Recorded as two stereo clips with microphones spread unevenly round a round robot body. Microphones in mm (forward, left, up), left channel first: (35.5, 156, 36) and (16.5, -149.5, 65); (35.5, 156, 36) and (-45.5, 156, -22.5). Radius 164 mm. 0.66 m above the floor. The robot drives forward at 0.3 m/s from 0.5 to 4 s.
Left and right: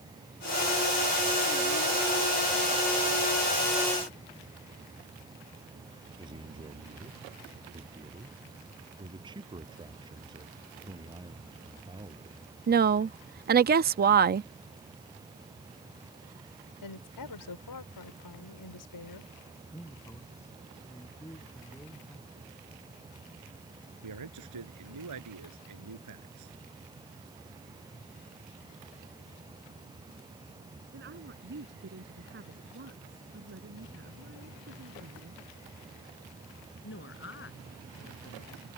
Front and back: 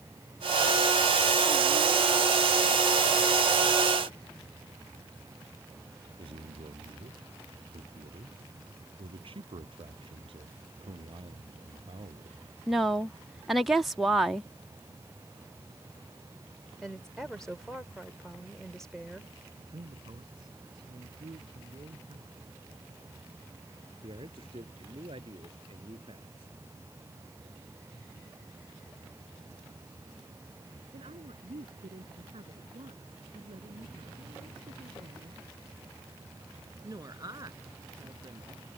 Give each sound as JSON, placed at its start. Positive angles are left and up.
{"t": 6.2, "sound": "a man speaking", "azimuth_deg": -170}
{"t": 12.7, "sound": "a woman speaking", "azimuth_deg": -145}
{"t": 16.8, "sound": "a woman speaking", "azimuth_deg": 100}
{"t": 19.6, "sound": "a man speaking", "azimuth_deg": 170}
{"t": 24.0, "sound": "a man speaking", "azimuth_deg": -130}
{"t": 30.9, "sound": "a woman speaking", "azimuth_deg": -150}
{"t": 36.8, "sound": "a woman speaking", "azimuth_deg": 140}